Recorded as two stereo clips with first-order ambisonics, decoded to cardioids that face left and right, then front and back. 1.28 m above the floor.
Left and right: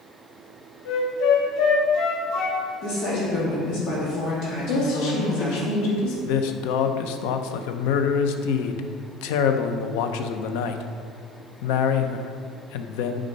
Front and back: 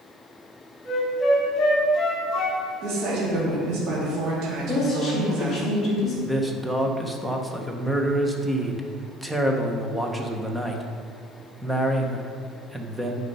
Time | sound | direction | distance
0.8 | a flute | 70° left | 2.0 m
2.8 | a woman speaking | 135° left | 2.5 m
4.7 | a woman speaking | 80° left | 3 m
6.2 | a man speaking | 95° left | 0.8 m